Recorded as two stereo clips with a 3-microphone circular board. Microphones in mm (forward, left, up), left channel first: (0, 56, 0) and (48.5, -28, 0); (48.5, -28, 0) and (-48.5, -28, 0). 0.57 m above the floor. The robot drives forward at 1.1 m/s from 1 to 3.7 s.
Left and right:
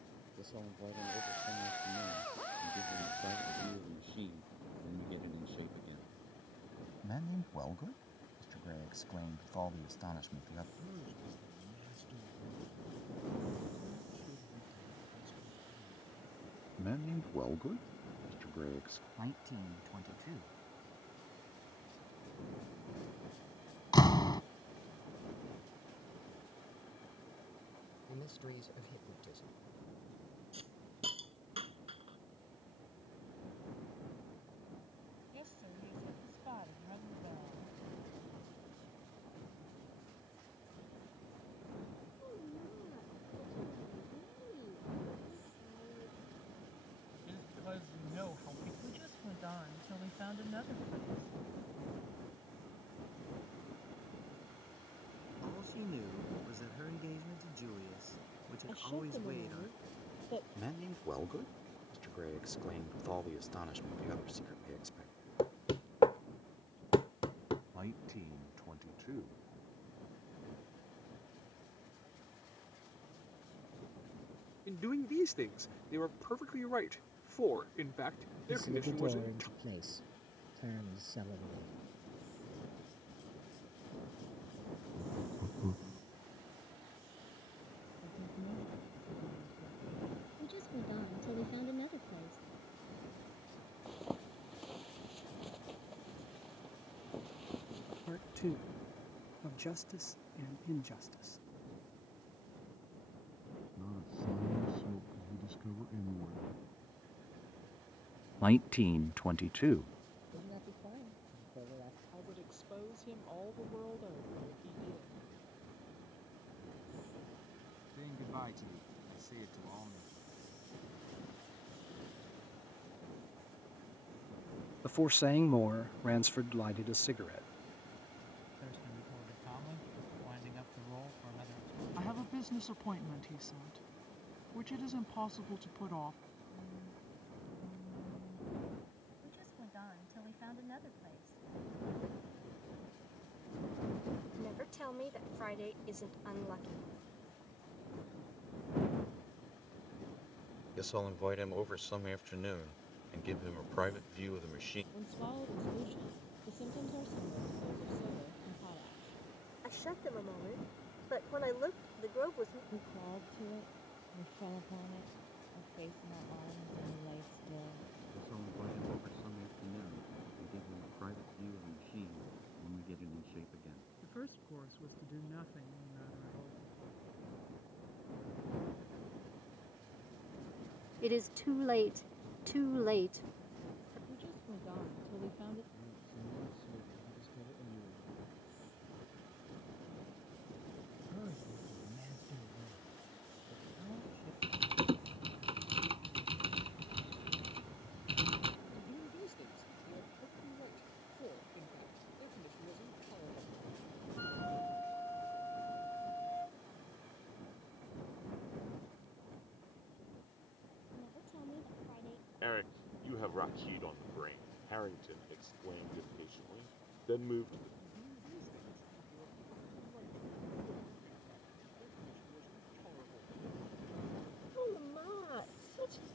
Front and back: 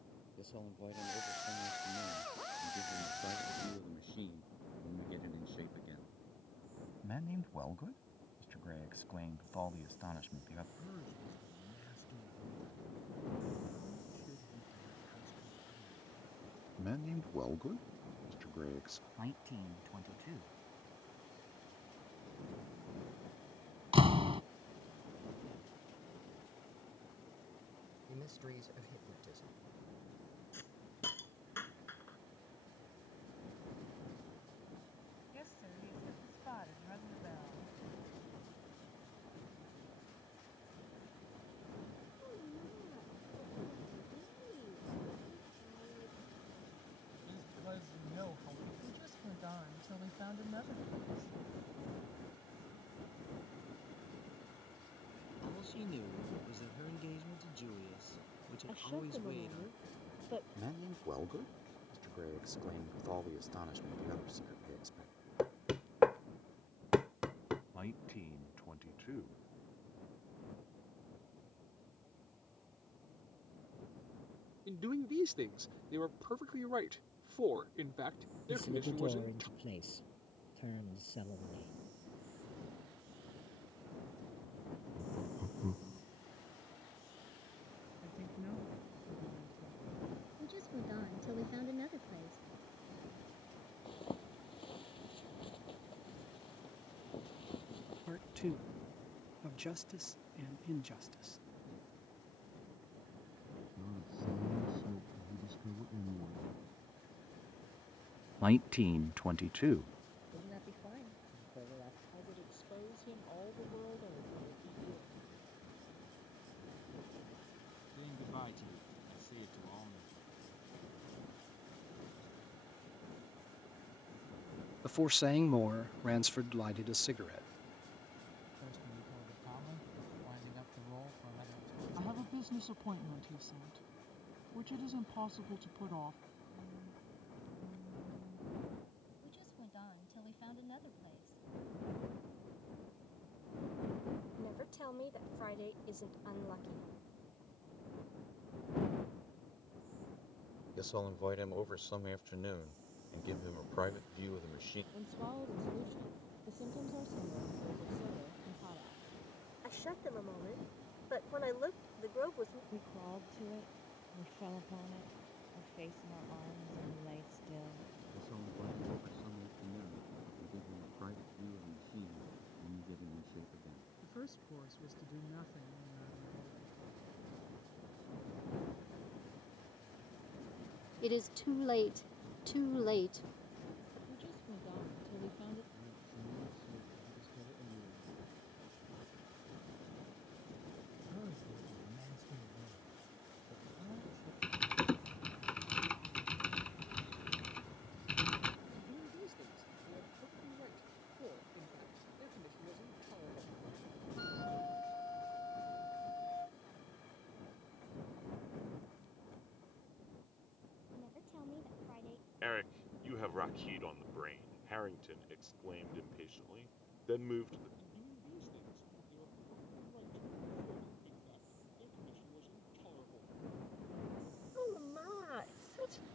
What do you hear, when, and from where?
0.4 s a man speaking: 25° right; by 6.1 s 35° right
7.0 s a man speaking: 70° left
10.8 s a man speaking: 65° right
16.8 s a man speaking: 100° left
19.2 s a man speaking: 115° right
23.9 s a door slam: 165° left
28.1 s a man speaking: 135° left
30.5 s a hiss: 65° right
35.3 s a woman speaking: 65° right
42.2 s a woman speaking: 65° left
47.3 s a man speaking: 135° right
48.8 s a woman speaking: 135° right
55.4 s a man speaking: straight ahead
58.7 s a woman speaking: 105° left
60.5 s a man speaking: 155° right
65.4 s knocking: 100° left
67.7 s a man speaking: 60° right
74.7 s a man speaking: 170° left
78.5 s a man speaking: 15° right
85.0 s laughter: 115° right
88.0 s a woman speaking: 100° left
90.4 s a woman speaking: 135° left
93.8 s a zipper: 25° left
98.1 s a man speaking: 105° left
103.8 s a man speaking: 140° right
108.4 s a man speaking: 150° left
110.3 s a man speaking: 95° right
112.1 s a woman speaking: 25° left
118.0 s a man speaking: 10° right
124.8 s a man speaking: 100° left
128.6 s a man speaking: 135° right
132.0 s a woman speaking: 155° right
136.5 s a phone buzzing: 140° left
139.2 s a woman speaking: 5° left
144.4 s a woman speaking: 35° left
150.8 s a man speaking: 30° left
154.9 s a woman speaking: 130° left
159.6 s a woman speaking: 60° left
162.7 s a woman speaking: 90° left
168.1 s a man speaking: 135° right
174.0 s a woman speaking: 50° left
181.0 s a woman speaking: straight ahead
184.1 s a woman speaking: 10° left
185.7 s a man speaking: 145° left
191.1 s a man speaking: 130° right
194.4 s typing on a keyboard: 80° right
198.7 s a man speaking: 140° left
204.2 s a flute: 50° left
210.9 s a woman speaking: 100° left
212.4 s a man speaking: 100° left
217.8 s a man speaking: 5° left
224.6 s a woman speaking: 95° left